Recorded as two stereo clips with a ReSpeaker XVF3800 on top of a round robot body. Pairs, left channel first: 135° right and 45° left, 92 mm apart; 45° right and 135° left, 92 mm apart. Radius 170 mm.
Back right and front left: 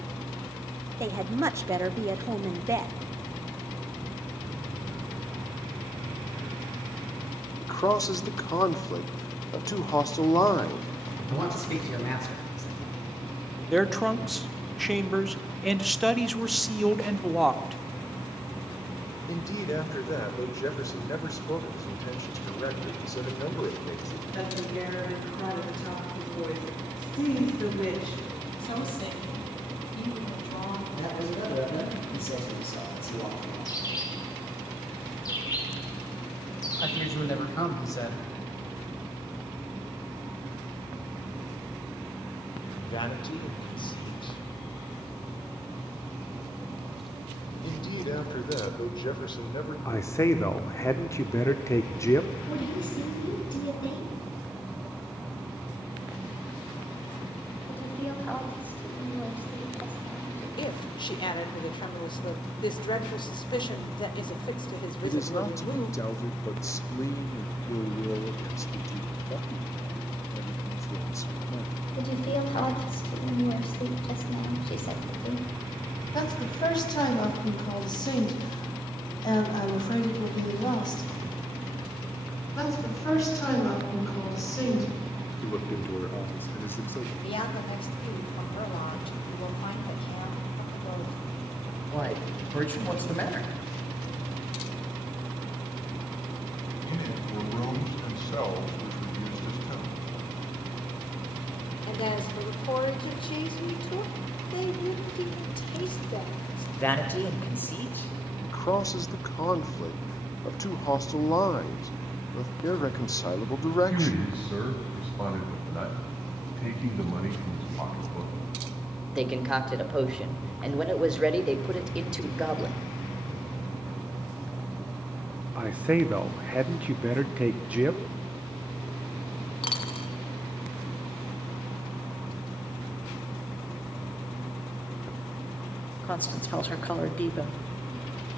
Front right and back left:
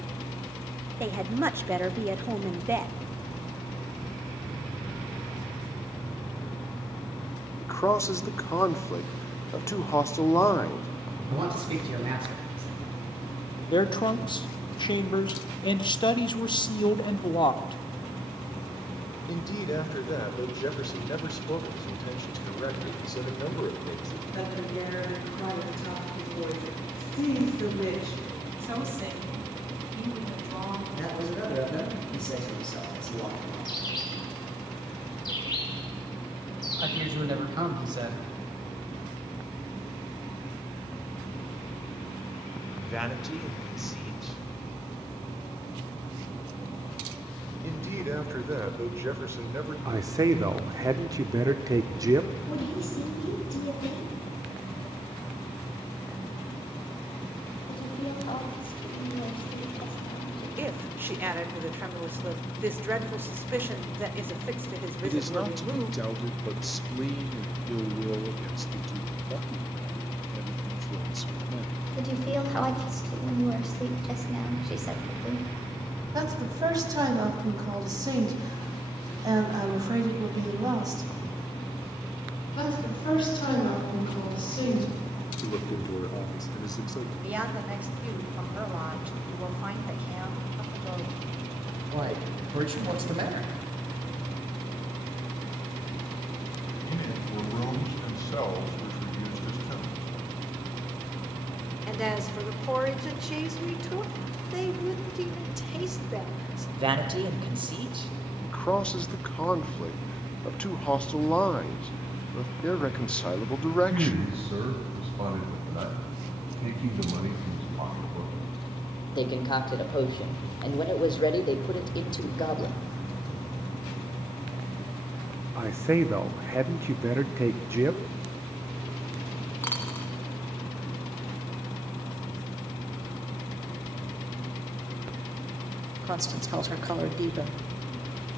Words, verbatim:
They had much better be at home in bed. It crosses the conflict of two hostile lines. I want to speak to your master. Their trunks, chambers, and studies were sealed and locked. Indeed, after that, Lord Jefferson never spoke of his intentions correctly and said a number of things. That the Baron cried at the top of his voice, "Seize the witch!" So sick, he would have drawn. That was another of them, he said to himself as he walked along. I feared you would never come, he said. Vanity and conceit. Indeed, after that, Lord Jefferson never... I say, though, hadn't you better take Jip? Would he see you, do you think? If, she added with a tremulous look, this dreadful suspicion that is affixed to his visit... It is not to be doubted, but spleen and ill will against the Duke of Buckingham had an influence with men. Did you feel how I kissed you when you were asleep just now? She said quickly. That's the first time I've been called a saint, and I'm afraid it will be the last. That's the first time I've been called a saint. He looked into her eyes and his excitement. Beyond the next lead from her lodge, you will find the camp of the boat. Why, Bertram, what's the matter? Ancient were rooms and cells which were used as temples. And as for the porridge and cheese we took, they wouldn't even taste them. It's vanity and conceit. It crosses the conflict of two hostile lines, of irreconcilable directions. Hmm, sir, responded with that, taking the money from his pocketbook. They concocted a potion, and when it was ready, they put it into the goblet. I say, though, hadn't you better take Jip? Constance felt her color deepen.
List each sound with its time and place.
1.0 s a woman speaking: 85° left, 1.0 m
7.6 s a man speaking: 95° right, 1.2 m
11.3 s a man speaking: 170° left, 4.5 m
13.7 s a man speaking: 45° right, 1.3 m
19.3 s a man speaking: 85° right, 2.5 m
24.3 s a woman speaking: 95° right, 9.5 m
28.6 s a woman speaking: 160° right, 5.5 m
30.9 s a man speaking: 125° right, 7.5 m
33.6 s a bird: 85° right, 4.5 m
36.8 s a man speaking: 175° left, 3.5 m
42.9 s a man speaking: 140° right, 2 m
47.6 s a man speaking: 165° right, 2.5 m
49.9 s a man speaking: 175° left, 1.3 m
52.5 s a woman speaking: 95° right, 5 m
57.7 s a woman speaking: 65° right, 2.5 m
60.6 s a woman speaking: 160° right, 1.9 m
65.0 s a man speaking: 135° right, 1.3 m
72.0 s a woman speaking: 140° right, 3.5 m
76.1 s a woman speaking: 175° right, 4 m
82.5 s a woman speaking: 80° right, 7.5 m
85.4 s a man speaking: 75° right, 1.8 m
87.2 s a woman speaking: 150° right, 3 m
91.9 s a man speaking: 150° left, 3.5 m
96.9 s a man speaking: 95° right, 3 m
101.9 s a woman speaking: 140° right, 2 m
106.8 s a man speaking: 155° left, 2.5 m
108.4 s a man speaking: 115° right, 1.0 m
113.9 s a man speaking: 145° left, 3 m
119.2 s a man speaking: 35° right, 1.9 m
125.5 s a man speaking: 105° left, 1.0 m
129.6 s a dropped coin: 115° right, 0.9 m
136.0 s a woman speaking: 160° left, 1.7 m